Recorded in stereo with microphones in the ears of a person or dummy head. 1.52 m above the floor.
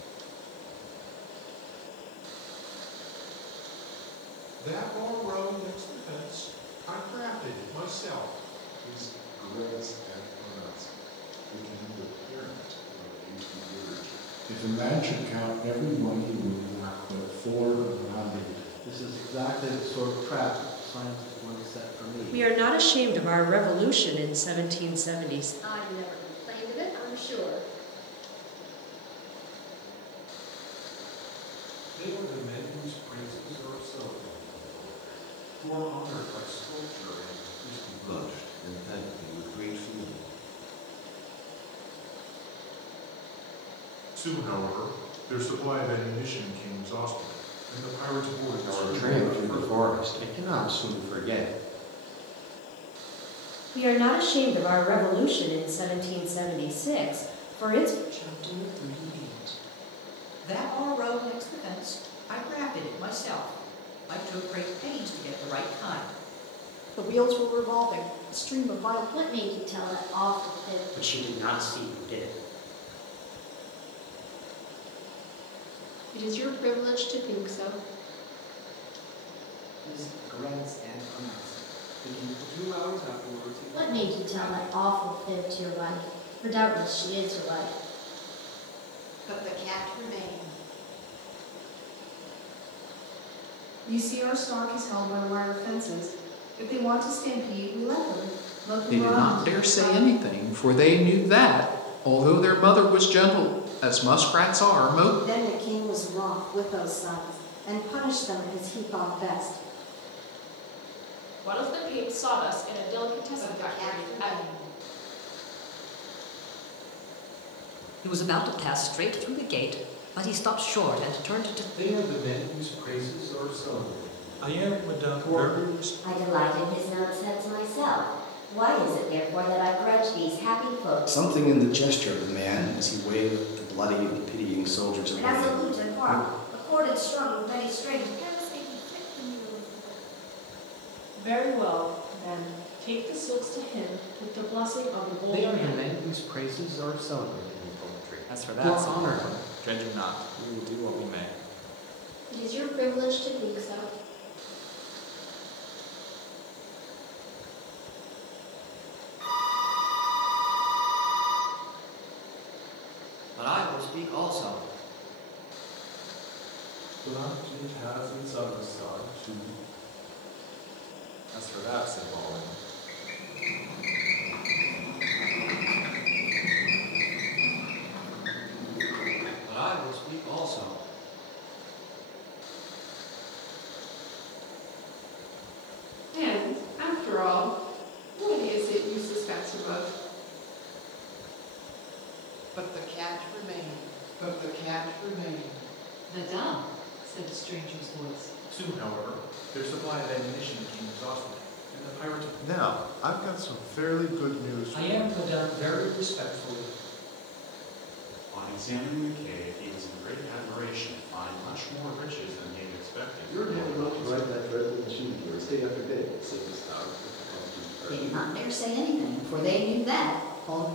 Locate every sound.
4.6 s a man speaking: 60° right (ahead or behind), 1.9 m
8.8 s a man speaking: 65° right (ahead or behind), 1.4 m
14.5 s a man speaking: 50° right (ahead or behind), 1.1 m
18.9 s a man speaking: 5° right (ahead or behind), 0.5 m
22.3 s a woman speaking: 50° right (ahead or behind), 0.6 m
25.6 s a woman speaking: 15° left (ahead or behind), 1.1 m
31.9 s a man speaking: 75° left (ahead or behind), 1.7 m
37.9 s a man speaking: 60° left (ahead or behind), 0.7 m
44.2 s a man speaking: 75° right (ahead or behind), 1.0 m
48.6 s a man speaking: 30° right (ahead or behind), 0.6 m
53.8 s a woman speaking: 30° left (ahead or behind), 0.7 m
58.1 s a woman speaking: 60° right (ahead or behind), 1.5 m
60.4 s a man speaking: 65° left (ahead or behind), 0.9 m
67.0 s a woman speaking: 30° left (ahead or behind), 0.6 m
69.1 s a woman speaking: 35° right (ahead or behind), 1.0 m
71.0 s a man speaking: 50° left (ahead or behind), 0.9 m
76.1 s a woman speaking: 60° left (ahead or behind), 0.8 m
79.8 s a man speaking: centre (ahead or behind), 1.3 m
82.4 s a man speaking: 15° right (ahead or behind), 1.7 m
83.7 s a woman speaking: 25° right (ahead or behind), 1.9 m
89.3 s a woman speaking: 45° left (ahead or behind), 1.4 m
93.8 s a woman speaking: 55° right (ahead or behind), 1.2 m
98.9 s a woman speaking: 60° left (ahead or behind), 0.5 m
105.2 s a woman speaking: 20° left (ahead or behind), 1.6 m
111.4 s a woman speaking: 85° left, 1.0 m
113.4 s a woman speaking: 85° right, 1.3 m
118.0 s a man speaking: 75° left (ahead or behind), 0.6 m
121.7 s a man speaking: 85° left, 1.9 m
124.4 s a man speaking: 75° right (ahead or behind), 0.7 m
126.0 s a woman speaking: 80° left, 1.1 m
131.1 s a man speaking: 40° left (ahead or behind), 0.9 m
135.2 s a woman speaking: 60° left (ahead or behind), 1.3 m
138.2 s a woman speaking: 45° right (ahead or behind), 0.5 m
141.2 s a woman speaking: 45° right (ahead or behind), 1.3 m
145.3 s a man speaking: 15° right (ahead or behind), 0.6 m
148.3 s a man speaking: 75° right (ahead or behind), 0.5 m
152.3 s a woman speaking: 20° right (ahead or behind), 1.5 m
159.2 s a phone ringing: 10° left (ahead or behind), 0.8 m
163.4 s a man speaking: 45° right (ahead or behind), 0.6 m
167.0 s a man speaking: 40° right (ahead or behind), 1.3 m
171.3 s a man speaking: 65° right (ahead or behind), 0.6 m
172.9 s a squeak: 60° left (ahead or behind), 0.6 m
179.5 s a man speaking: 70° right (ahead or behind), 1.9 m
186.1 s a woman speaking: 50° left (ahead or behind), 1.4 m
192.6 s a woman speaking: 5° right (ahead or behind), 0.9 m
194.2 s a woman speaking: 45° left (ahead or behind), 1.4 m
196.1 s a woman speaking: 10° right (ahead or behind), 1.9 m
198.5 s a man speaking: 5° left (ahead or behind), 1.3 m
202.4 s a man speaking: 75° left (ahead or behind), 0.6 m
204.7 s a man speaking: 50° right (ahead or behind), 1.9 m
208.3 s a man speaking: 45° left (ahead or behind), 1.3 m
213.3 s a man speaking: 25° right (ahead or behind), 1.1 m
217.9 s a woman speaking: centre (ahead or behind), 0.7 m